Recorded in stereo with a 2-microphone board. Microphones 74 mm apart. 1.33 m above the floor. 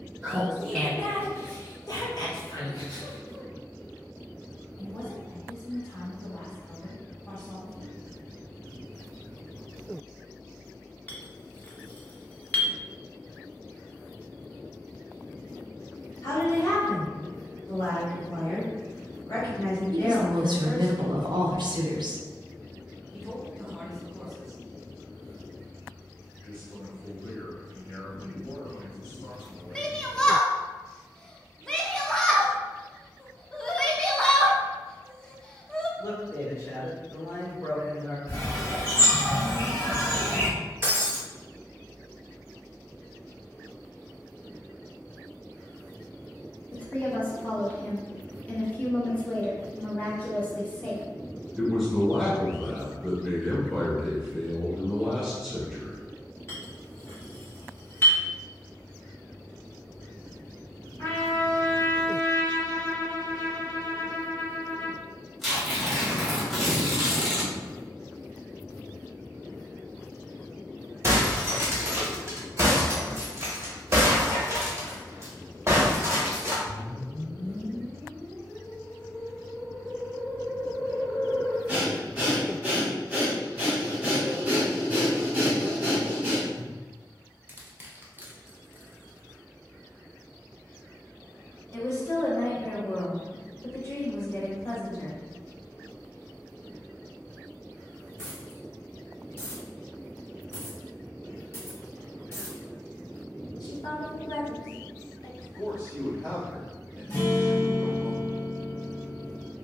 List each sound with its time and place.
0.2 s laughter: 15° right (ahead or behind), 0.7 m; by 3.5 s 80° left, 1.5 m
4.8 s a woman speaking: 30° left (ahead or behind), 1.1 m
11.1 s a clink: 20° left (ahead or behind), 0.5 m
16.2 s a woman speaking: 60° left (ahead or behind), 1.5 m
19.9 s a woman speaking: 80° right, 0.6 m
23.1 s a man speaking: 5° right (ahead or behind), 1.0 m
26.4 s a man speaking: 80° left, 1.8 m
29.8 s a shout: 10° left (ahead or behind), 0.6 m
36.0 s a man speaking: 45° left (ahead or behind), 1.2 m
38.3 s a bird: 55° left (ahead or behind), 1.2 m
40.8 s breaking glass: 30° right (ahead or behind), 0.8 m
46.7 s a woman speaking: 20° left (ahead or behind), 1.0 m
51.6 s a man speaking: centre (ahead or behind), 1.8 m
56.5 s a clink: 35° left (ahead or behind), 1.4 m
61.0 s a trumpet: 50° left (ahead or behind), 1.5 m
65.4 s tearing paper: centre (ahead or behind), 1.6 m
71.0 s breaking glass: 35° right (ahead or behind), 1.2 m
76.7 s a whoosh: 40° left (ahead or behind), 0.8 m
81.7 s breathing: 20° right (ahead or behind), 1.2 m
87.5 s crushing: 25° right (ahead or behind), 0.6 m
91.7 s a woman speaking: 35° left (ahead or behind), 1.3 m
98.2 s a dropped coin: 35° left (ahead or behind), 1.2 m
103.6 s a woman speaking: 65° left (ahead or behind), 1.1 m
105.4 s a man speaking: 60° left (ahead or behind), 1.4 m
107.1 s a guitar: 30° left (ahead or behind), 1.1 m